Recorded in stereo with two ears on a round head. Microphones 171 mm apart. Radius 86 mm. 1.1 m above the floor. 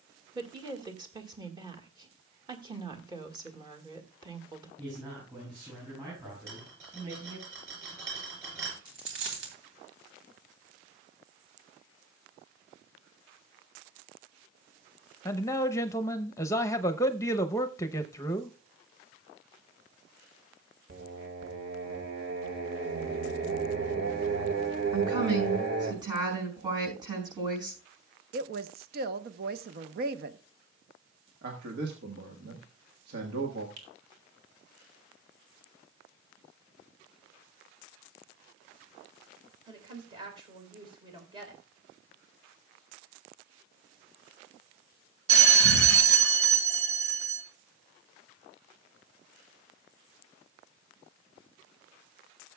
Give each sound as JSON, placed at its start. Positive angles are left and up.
{"t": 0.3, "sound": "a woman speaking", "side_deg": -25, "distance_m": 1.5}
{"t": 4.8, "sound": "a man speaking", "side_deg": -25, "distance_m": 7.5}
{"t": 6.5, "sound": "a rattle", "side_deg": -15, "distance_m": 6.0}
{"t": 8.8, "sound": "a dropped coin", "side_deg": -70, "distance_m": 2.5}
{"t": 15.2, "sound": "a man speaking", "side_deg": 15, "distance_m": 0.7}
{"t": 20.9, "sound": "singing", "side_deg": -55, "distance_m": 1.7}
{"t": 24.9, "sound": "a woman speaking", "side_deg": -25, "distance_m": 5.5}
{"t": 28.3, "sound": "a woman speaking", "side_deg": -55, "distance_m": 0.8}
{"t": 31.4, "sound": "a man speaking", "side_deg": -60, "distance_m": 1.4}
{"t": 33.8, "sound": "a finger snap", "side_deg": -85, "distance_m": 2.5}
{"t": 39.7, "sound": "a woman speaking", "side_deg": -25, "distance_m": 3.5}
{"t": 45.3, "sound": "a bell", "side_deg": -60, "distance_m": 1.6}